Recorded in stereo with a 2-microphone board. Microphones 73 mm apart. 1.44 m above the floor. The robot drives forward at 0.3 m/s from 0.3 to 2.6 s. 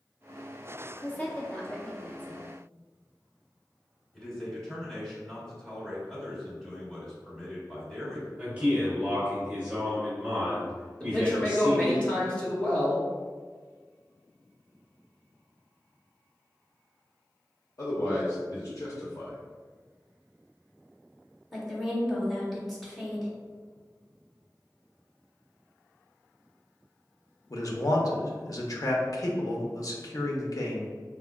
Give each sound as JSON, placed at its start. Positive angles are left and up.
{"t": 1.0, "sound": "a woman speaking", "side_deg": 30, "distance_m": 0.6}
{"t": 4.1, "sound": "a man speaking", "side_deg": 5, "distance_m": 1.4}
{"t": 8.4, "sound": "a man speaking", "side_deg": -15, "distance_m": 1.2}
{"t": 11.0, "sound": "a man speaking", "side_deg": 15, "distance_m": 1.1}
{"t": 17.8, "sound": "a man speaking", "side_deg": 60, "distance_m": 0.6}
{"t": 21.5, "sound": "a woman speaking", "side_deg": 0, "distance_m": 1.1}
{"t": 27.5, "sound": "a man speaking", "side_deg": 55, "distance_m": 0.6}